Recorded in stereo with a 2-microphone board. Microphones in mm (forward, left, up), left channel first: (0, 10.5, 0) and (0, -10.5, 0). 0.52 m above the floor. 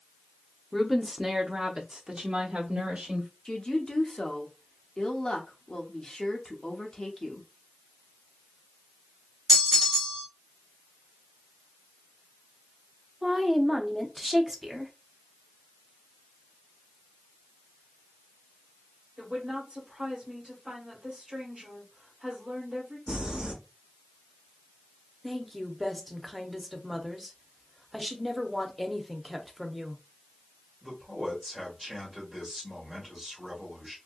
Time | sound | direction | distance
0.7 | a woman speaking | 10° left (ahead or behind) | 0.8 m
3.5 | a woman speaking | 35° left (ahead or behind) | 0.9 m
9.5 | a bell | centre (ahead or behind) | 1.3 m
13.2 | a woman speaking | 5° right (ahead or behind) | 0.6 m
19.2 | a woman speaking | 35° right (ahead or behind) | 1.6 m
23.1 | crumpling | 35° right (ahead or behind) | 0.9 m
25.2 | a woman speaking | centre (ahead or behind) | 0.6 m
30.8 | a man speaking | 15° right (ahead or behind) | 1.6 m